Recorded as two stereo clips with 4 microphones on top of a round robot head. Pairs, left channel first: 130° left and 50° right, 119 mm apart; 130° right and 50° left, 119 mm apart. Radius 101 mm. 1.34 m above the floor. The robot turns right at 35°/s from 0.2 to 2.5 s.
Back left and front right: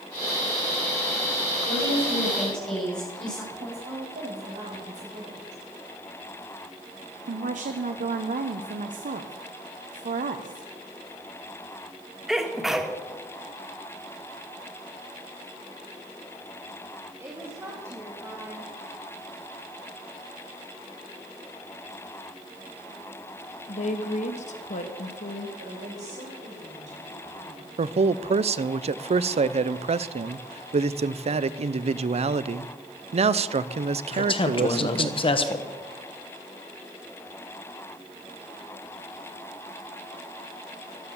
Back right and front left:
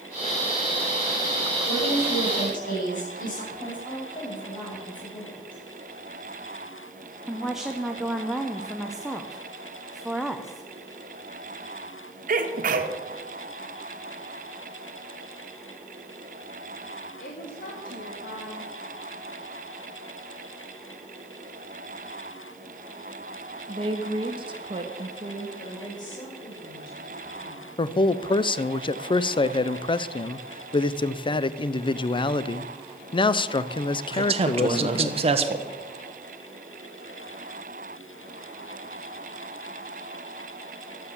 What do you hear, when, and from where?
1.6 s a woman speaking: 175° right, 8 m; by 3.4 s 145° right, 8 m
3.5 s a woman speaking: 80° right, 8 m
7.3 s a woman speaking: 40° right, 1.0 m
12.3 s a sneeze: 40° left, 1.5 m
17.2 s a woman speaking: 120° right, 2.0 m
23.7 s a woman speaking: 100° left, 1.5 m
25.6 s a woman speaking: 80° right, 7 m
27.8 s a man speaking: 80° right, 0.6 m
34.1 s a man speaking: 85° left, 1.4 m